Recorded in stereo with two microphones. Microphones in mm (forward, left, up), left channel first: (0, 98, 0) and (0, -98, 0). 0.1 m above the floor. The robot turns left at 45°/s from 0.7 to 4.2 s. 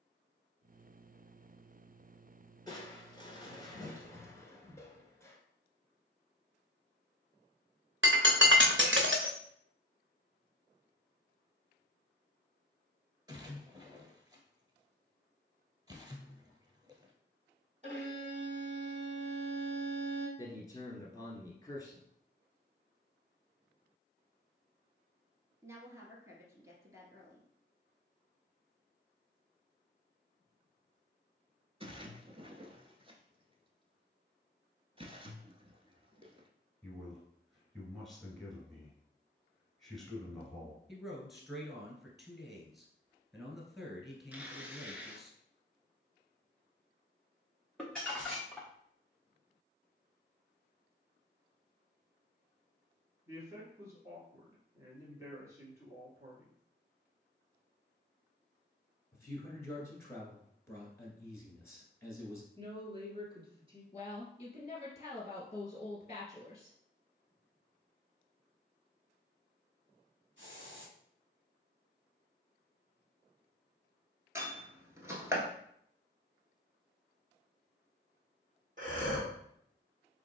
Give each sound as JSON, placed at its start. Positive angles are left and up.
{"t": 2.7, "sound": "crushing", "side_deg": 20, "distance_m": 0.9}
{"t": 8.0, "sound": "breaking glass", "side_deg": -85, "distance_m": 1.1}
{"t": 13.3, "sound": "a splash", "side_deg": -20, "distance_m": 1.0}
{"t": 17.8, "sound": "a violin", "side_deg": -35, "distance_m": 2.5}
{"t": 20.4, "sound": "a man speaking", "side_deg": 20, "distance_m": 1.3}
{"t": 25.6, "sound": "a woman speaking", "side_deg": -15, "distance_m": 1.4}
{"t": 31.8, "sound": "a splash", "side_deg": -30, "distance_m": 0.6}
{"t": 36.8, "sound": "a man speaking", "side_deg": 0, "distance_m": 1.5}
{"t": 40.9, "sound": "a man speaking", "side_deg": 0, "distance_m": 1.2}
{"t": 44.3, "sound": "tearing paper", "side_deg": -10, "distance_m": 0.7}
{"t": 47.8, "sound": "crumpling", "side_deg": 5, "distance_m": 1.4}
{"t": 53.3, "sound": "a man speaking", "side_deg": -15, "distance_m": 2.0}
{"t": 59.1, "sound": "a man speaking", "side_deg": 15, "distance_m": 1.6}
{"t": 62.6, "sound": "a woman speaking", "side_deg": -30, "distance_m": 1.7}
{"t": 63.9, "sound": "a woman speaking", "side_deg": 35, "distance_m": 2.0}
{"t": 70.4, "sound": "a hiss", "side_deg": -70, "distance_m": 2.0}
{"t": 74.3, "sound": "a door slam", "side_deg": -15, "distance_m": 0.9}
{"t": 78.8, "sound": "breathing", "side_deg": -45, "distance_m": 2.0}